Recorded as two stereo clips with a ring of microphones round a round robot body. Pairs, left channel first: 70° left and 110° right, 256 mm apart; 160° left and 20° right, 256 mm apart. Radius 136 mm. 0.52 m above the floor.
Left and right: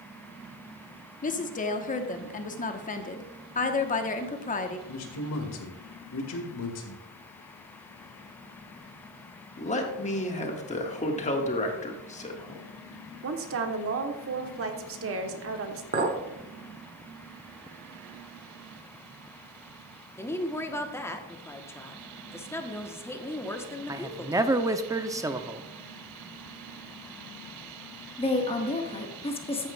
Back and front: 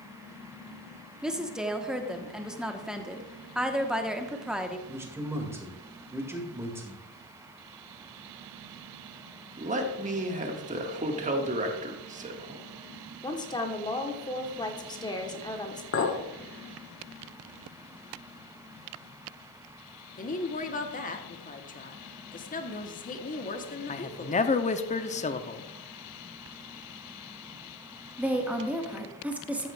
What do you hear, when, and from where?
1.2 s a woman speaking: 60° left, 1.1 m
4.9 s a man speaking: 55° left, 2 m
9.6 s a man speaking: 20° left, 1.5 m
13.2 s a woman speaking: 130° right, 1.2 m
15.9 s a clink: 165° right, 1.1 m
20.2 s a woman speaking: 140° left, 1.1 m
23.9 s a man speaking: straight behind, 0.7 m
28.2 s a woman speaking: 55° left, 1.3 m